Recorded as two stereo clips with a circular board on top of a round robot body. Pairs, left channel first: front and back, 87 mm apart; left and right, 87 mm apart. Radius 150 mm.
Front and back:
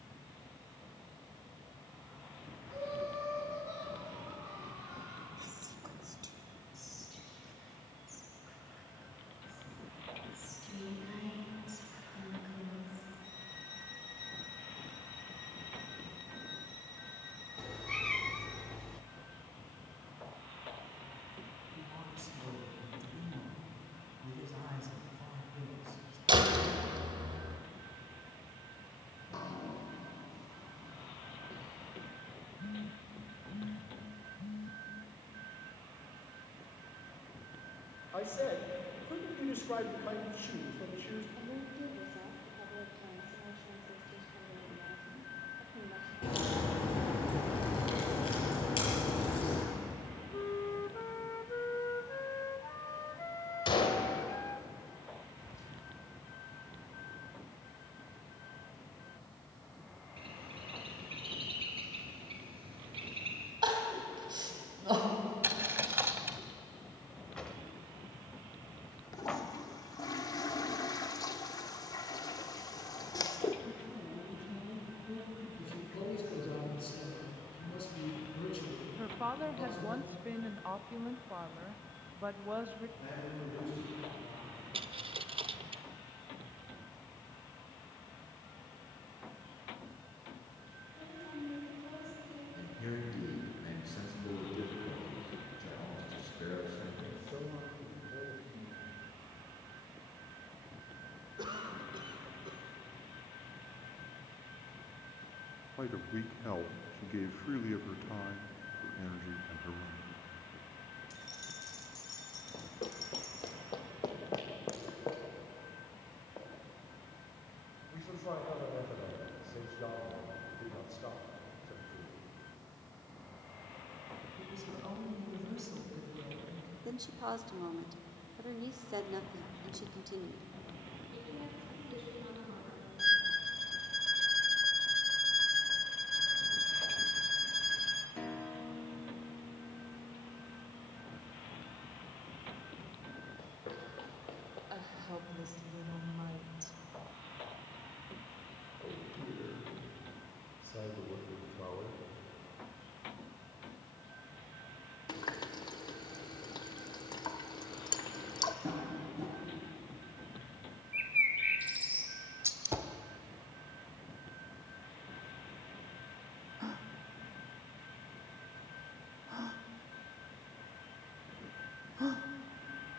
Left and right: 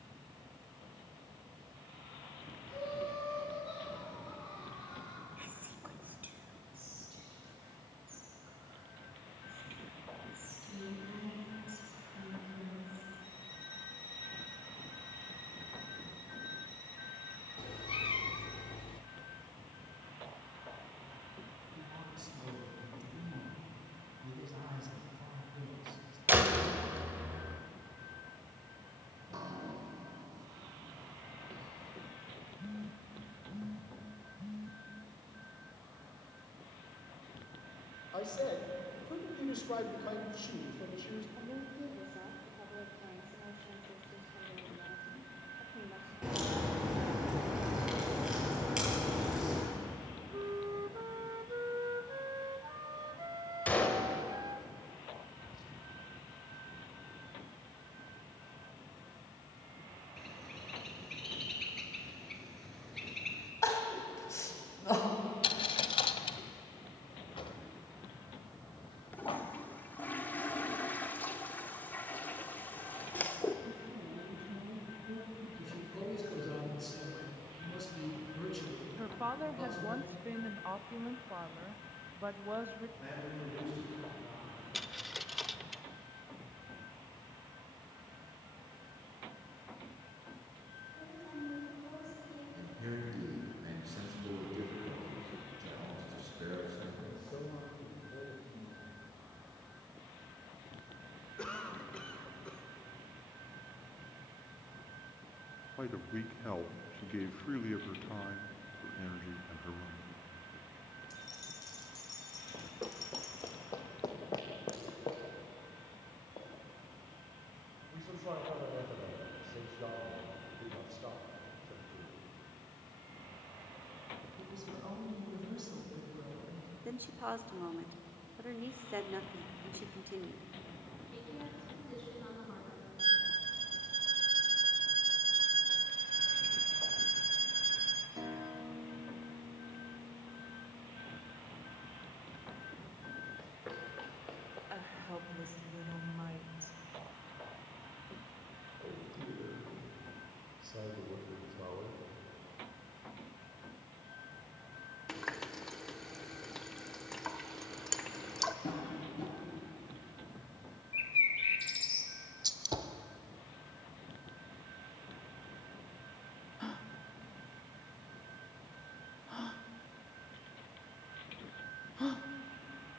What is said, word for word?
I said, couldn't you describe the kind of shoe from the shoes? And then give yourself a couple of points and our chances to discover the reality of convection. Her father had once been an opulent farmer, but was retired. Here indeed, and sensible of difficulties, which I almost despair of solving. So are we, both men. Despite her weak health, she gave freely of her time, her energy, and her money. We shall try another method on it, since Yahweh did not stop for the food. It was her own universal goodwill. Then she paused a moment, but her niece said nothing, and she continued. Taking up its position on the harbor boat. A helpless little mite. Oh dear, sighed the woodland flower.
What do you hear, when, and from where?
2.7 s laughter: 125° left, 8 m
5.4 s whispering: 155° right, 1.9 m
6.7 s whispering: 90° right, 9.5 m
13.2 s a violin: 110° left, 7.5 m
17.6 s a cat meowing: 80° left, 0.7 m
21.8 s a man speaking: 125° right, 4 m
26.3 s a door slam: 155° right, 1.6 m
29.2 s dripping: 45° right, 1.7 m
32.6 s a phone buzzing: 5° right, 1.0 m
38.1 s a man speaking: 60° left, 2.5 m
41.4 s a woman speaking: 150° right, 1.7 m
46.2 s a crack: 10° right, 7 m
50.3 s a flute: 55° right, 0.9 m
53.7 s a gunshot: 20° left, 2 m
55.4 s whispering: 50° left, 3.5 m
60.2 s a bird: 175° left, 2.5 m
63.6 s crying: 145° left, 3 m
65.4 s a dropped coin: 115° left, 0.5 m
67.0 s a drawer: 80° left, 1.8 m
69.1 s a toilet flushing: 25° left, 1.4 m
73.6 s a woman speaking: 105° right, 6 m
75.6 s a man speaking: straight ahead, 6.5 m
79.0 s a woman speaking: 130° right, 0.8 m
83.0 s a man speaking: 10° left, 8.5 m
84.7 s a dropped coin: straight behind, 0.6 m
91.0 s a woman speaking: 45° left, 5 m
92.5 s a man speaking: 45° right, 6 m
97.0 s a man speaking: 120° left, 2.5 m
101.4 s a cough: 165° left, 2.5 m
105.8 s a man speaking: 20° left, 1.3 m
111.1 s keys jangling: 45° left, 2.5 m
112.5 s running footsteps: 40° right, 0.8 m; by 116.5 s 60° left, 4 m
117.9 s a man speaking: 45° right, 3 m
124.4 s a woman speaking: 130° right, 4.5 m
126.8 s a woman speaking: 155° right, 1.3 m
131.1 s a woman speaking: 170° left, 6 m
133.0 s a violin: 95° right, 0.6 m
138.2 s a guitar: 75° right, 1.6 m
143.4 s running footsteps: 5° left, 3.5 m; by 144.6 s 10° right, 3 m
144.7 s a woman speaking: 155° right, 1.5 m
148.8 s a man speaking: 65° right, 3 m
155.1 s a running tap: 5° left, 1.0 m
158.6 s tapping: 125° left, 9.5 m
160.9 s a bird: 105° left, 1.2 m
162.4 s a gunshot: 120° right, 1.1 m
166.6 s a gasp: 165° left, 1.3 m